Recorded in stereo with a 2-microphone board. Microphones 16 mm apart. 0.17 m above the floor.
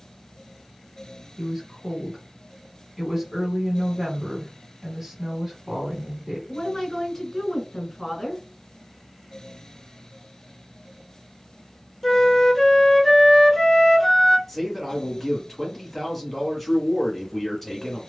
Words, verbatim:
He was cold. It was early in November, and the snow was falling in bits. What am I going to do with them, Father? Say that I will give twenty thousand dollars reward if we are taken on.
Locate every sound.
1.4 s a woman speaking: 10° right (ahead or behind), 1.3 m
6.5 s a woman speaking: centre (ahead or behind), 1.4 m
12.0 s a flute: 15° left (ahead or behind), 0.7 m
14.5 s a man speaking: 10° left (ahead or behind), 1.5 m